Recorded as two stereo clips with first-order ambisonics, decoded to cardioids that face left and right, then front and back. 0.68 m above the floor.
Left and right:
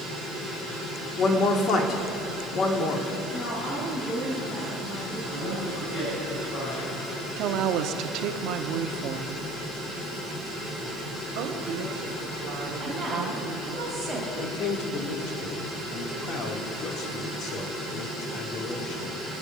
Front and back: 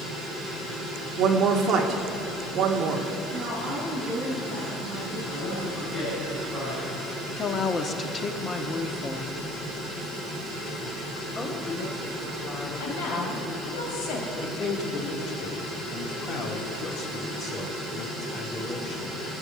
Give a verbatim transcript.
One more fight. One more. Tell Alice to take my word for it. Oh, and now, we'll say they came to the meeting, and the crowd whispered itself with admiration.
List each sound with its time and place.
1.2 s a woman speaking: 135° left, 1.8 m
3.3 s a woman speaking: 145° left, 7 m
5.3 s a man speaking: 65° left, 6 m
7.4 s a woman speaking: 65° right, 1.0 m
11.3 s a woman speaking: 60° right, 1.8 m
12.8 s a woman speaking: 5° left, 4.5 m
14.4 s a man speaking: 55° left, 2 m